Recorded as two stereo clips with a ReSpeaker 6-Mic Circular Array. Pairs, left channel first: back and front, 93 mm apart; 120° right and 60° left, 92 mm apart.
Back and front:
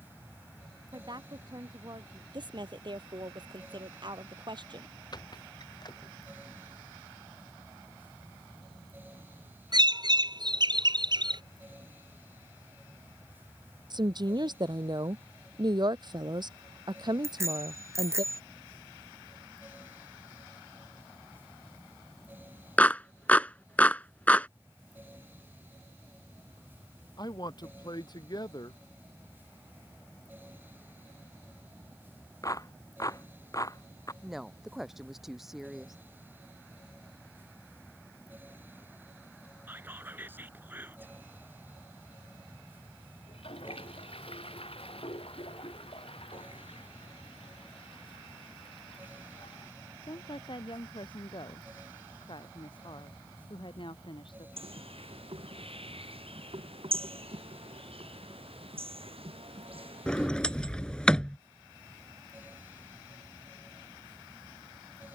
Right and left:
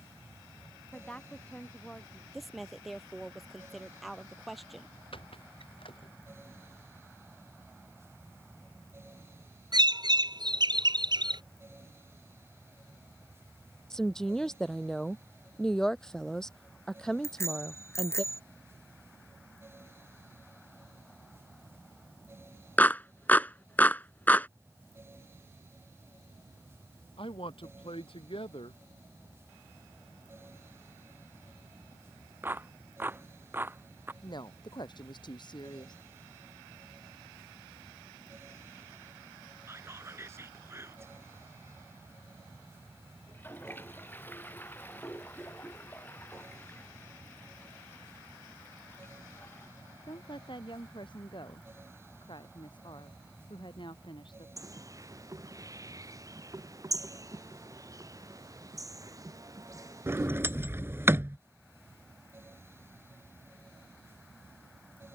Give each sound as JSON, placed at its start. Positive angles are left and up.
{"t": 0.9, "sound": "a woman speaking", "azimuth_deg": -45}
{"t": 2.3, "sound": "a woman speaking", "azimuth_deg": -30}
{"t": 5.1, "sound": "a squeak", "azimuth_deg": -135}
{"t": 9.7, "sound": "a bird", "azimuth_deg": 30}
{"t": 13.9, "sound": "a woman speaking", "azimuth_deg": -35}
{"t": 17.2, "sound": "a bicycle bell", "azimuth_deg": -60}
{"t": 22.8, "sound": "a clap", "azimuth_deg": -140}
{"t": 27.2, "sound": "a man speaking", "azimuth_deg": -135}
{"t": 32.4, "sound": "a clap", "azimuth_deg": 125}
{"t": 34.2, "sound": "a woman speaking", "azimuth_deg": -85}
{"t": 39.7, "sound": "whispering", "azimuth_deg": 45}
{"t": 43.3, "sound": "a toilet flushing", "azimuth_deg": 170}
{"t": 50.1, "sound": "a woman speaking", "azimuth_deg": -150}
{"t": 54.6, "sound": "a bird", "azimuth_deg": 10}
{"t": 60.1, "sound": "a sliding door", "azimuth_deg": 105}